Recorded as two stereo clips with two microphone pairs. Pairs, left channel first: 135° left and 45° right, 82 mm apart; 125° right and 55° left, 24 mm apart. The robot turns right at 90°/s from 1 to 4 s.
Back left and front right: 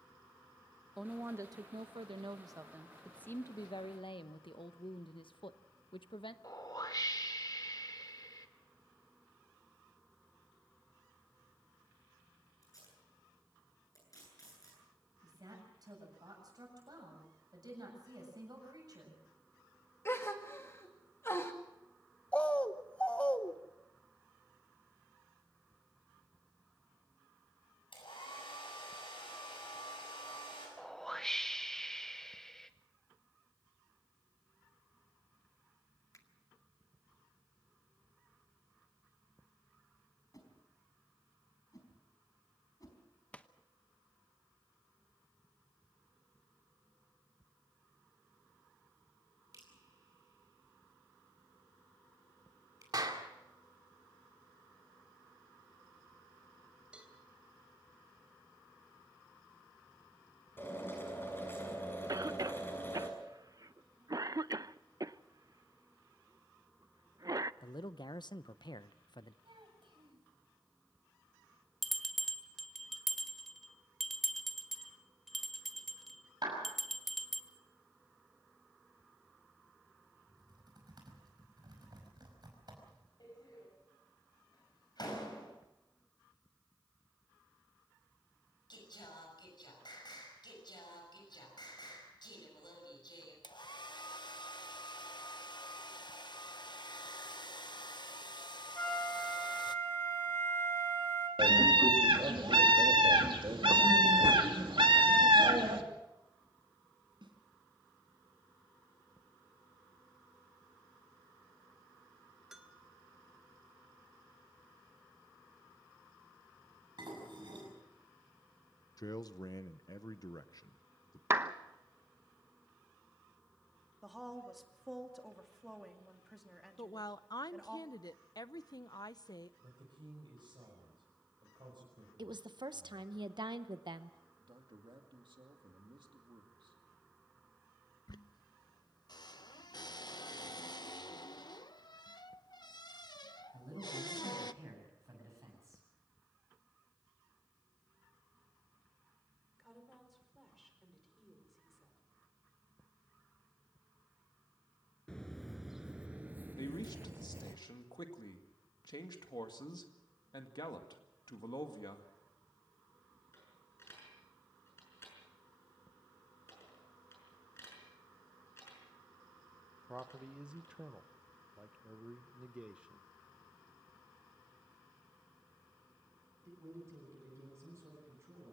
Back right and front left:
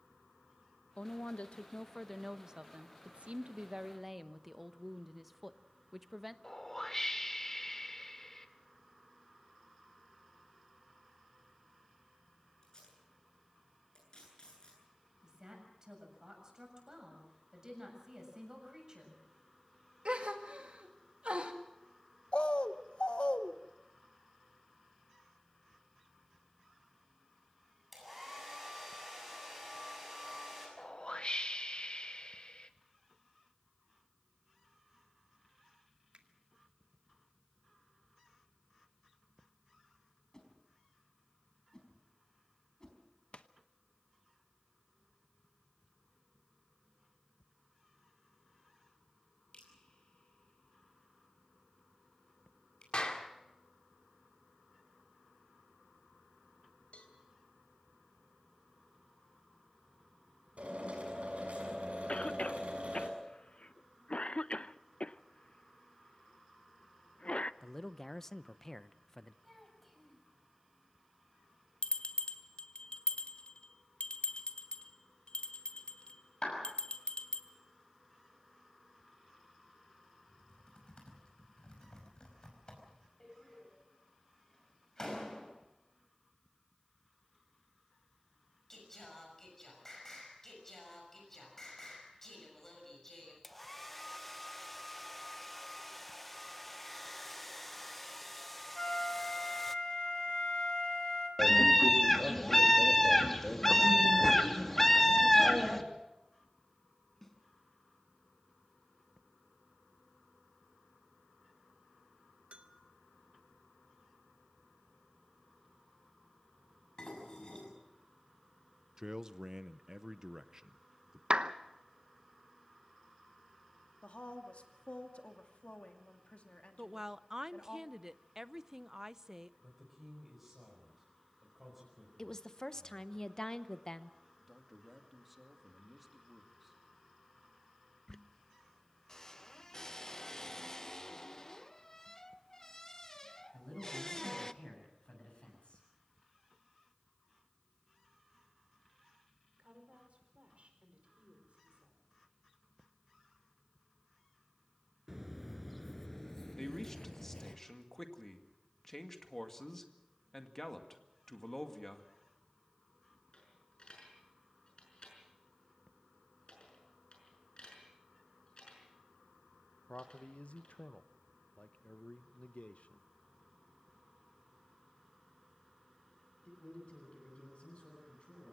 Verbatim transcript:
Onawandah took no further notice of them, but seemed to be very lame with the old wound in his foot, which prevent... He sat till the clock struck twelve, but did not see a single creature. The little garrison prepared for the... Good job, good job, good job, good job. Gina Maloney, J. Trails ran in every direction. The hall was full to overflowing when the prisoner entered. But while I'm candidate, everything I say... But the king is silent, and consequently... It was the first time he had dined with them. Doctor wrapped himself in a mist of words. The little garrison prepared for the defense. Caliban's flesh and the heels, he said. They reached the station quickly, changed horses, and galloped to Volovia. Property is eternal, like every negation. The ability to get some sort of control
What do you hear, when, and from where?
1.0 s a woman speaking: 135° right, 0.9 m; by 6.3 s 135° left, 0.9 m
6.4 s a whoosh: 165° left, 1.3 m
12.6 s tape being pulled: 175° right, 9.5 m
15.2 s a woman speaking: 5° right, 7.5 m
20.1 s a gasp: 80° left, 2 m
22.3 s a bird: 150° right, 1.1 m
27.9 s a hair dryer: 140° left, 7.5 m
30.8 s a whoosh: 145° right, 0.9 m
36.1 s a finger snap: 90° left, 1.9 m
40.3 s a whoosh: straight behind, 4 m
43.3 s a pop: 150° right, 0.8 m
49.5 s dripping: 90° right, 5.5 m
52.9 s a clap: 80° right, 2 m
56.9 s a cowbell: 120° right, 3 m
60.6 s a drill: 70° left, 6.5 m
62.1 s a cough: 90° right, 0.5 m
67.6 s a man speaking: 160° left, 0.6 m
69.4 s a child speaking: 40° right, 4 m
71.8 s a bell: 135° right, 1.5 m
76.4 s a clap: 75° right, 6 m
80.3 s typing on a keyboard: 75° right, 5 m
83.2 s a door slam: 170° left, 6 m
88.7 s singing: 165° left, 5.5 m
93.4 s a hair dryer: 150° left, 0.9 m
98.8 s a flute: 160° right, 3 m
101.4 s a scream: 45° right, 2.5 m
107.2 s a snare drum: 45° right, 3 m
112.5 s a bell: 40° left, 1.6 m
117.0 s dishes clattering: 70° right, 6.5 m
119.0 s a man speaking: 110° left, 0.6 m
121.3 s a clap: 15° left, 0.9 m
124.0 s a woman speaking: 135° right, 2.5 m
126.8 s a woman speaking: 115° left, 0.5 m
129.6 s a woman speaking: 25° right, 5 m
132.2 s a woman speaking: 60° right, 1.0 m
134.4 s a man speaking: 25° right, 2.5 m
138.1 s a squeak: 170° left, 0.6 m
143.5 s a man speaking: 95° right, 8 m
149.6 s a woman speaking: 45° left, 5 m
155.1 s footsteps: 75° left, 1.1 m; by 157.6 s 85° right, 1.7 m
156.6 s a man speaking: 165° left, 2.0 m
163.3 s a dropped coin: 165° right, 5.5 m
169.9 s a man speaking: 125° right, 0.7 m
176.4 s a man speaking: 100° right, 9.5 m